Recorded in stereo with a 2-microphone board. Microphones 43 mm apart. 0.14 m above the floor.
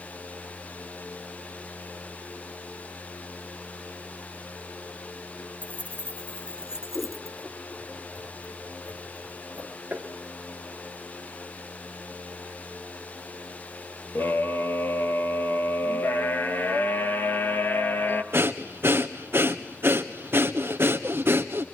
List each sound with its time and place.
5.6 s keys jangling: 40° right (ahead or behind), 1.8 m; by 7.4 s 5° left (ahead or behind), 1.3 m
7.0 s scissors: 15° right (ahead or behind), 4 m
9.9 s tapping: 40° right (ahead or behind), 2 m
14.2 s a scream: 60° left (ahead or behind), 2.5 m
18.3 s breathing: 65° right (ahead or behind), 1.6 m